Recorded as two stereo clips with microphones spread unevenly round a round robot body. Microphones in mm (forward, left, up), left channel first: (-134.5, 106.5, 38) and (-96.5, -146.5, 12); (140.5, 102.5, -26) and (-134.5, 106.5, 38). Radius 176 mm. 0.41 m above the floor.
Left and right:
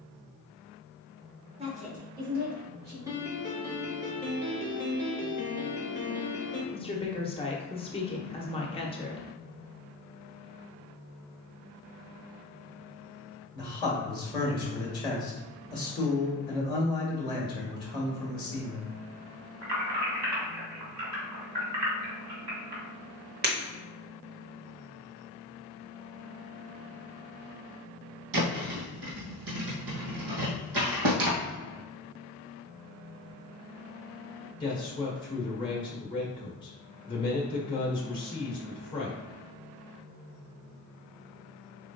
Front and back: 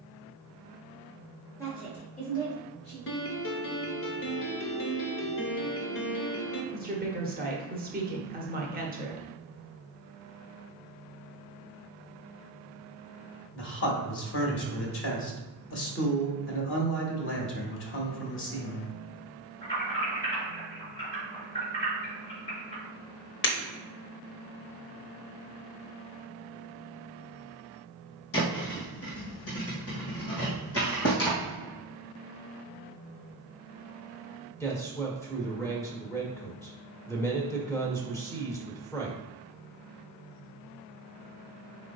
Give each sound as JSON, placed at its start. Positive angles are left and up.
{"t": 1.6, "sound": "a woman speaking", "azimuth_deg": -50, "distance_m": 1.4}
{"t": 3.1, "sound": "a piano", "azimuth_deg": -10, "distance_m": 0.6}
{"t": 6.7, "sound": "a woman speaking", "azimuth_deg": 145, "distance_m": 1.0}
{"t": 13.6, "sound": "a man speaking", "azimuth_deg": 20, "distance_m": 1.3}
{"t": 19.6, "sound": "keys jangling", "azimuth_deg": -75, "distance_m": 2.0}
{"t": 23.4, "sound": "breaking glass", "azimuth_deg": -35, "distance_m": 0.8}
{"t": 28.3, "sound": "a thud", "azimuth_deg": -60, "distance_m": 2.0}
{"t": 34.6, "sound": "a man speaking", "azimuth_deg": 35, "distance_m": 1.3}